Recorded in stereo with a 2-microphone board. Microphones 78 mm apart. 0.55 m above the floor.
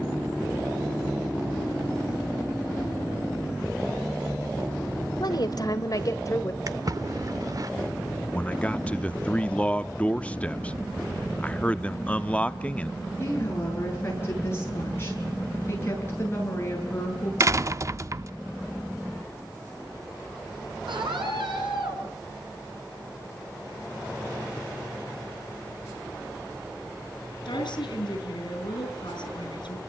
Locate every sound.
5.2 s a woman speaking: 60° left (ahead or behind), 2.0 m; by 6.6 s 40° left (ahead or behind), 2 m
6.7 s a splash: 50° right (ahead or behind), 1.0 m
8.3 s a man speaking: 15° left (ahead or behind), 0.6 m
13.2 s a woman speaking: 30° left (ahead or behind), 10 m
17.4 s a door slam: 40° right (ahead or behind), 0.6 m
20.9 s a scream: 80° right, 8.5 m
27.4 s a woman speaking: 75° left (ahead or behind), 6 m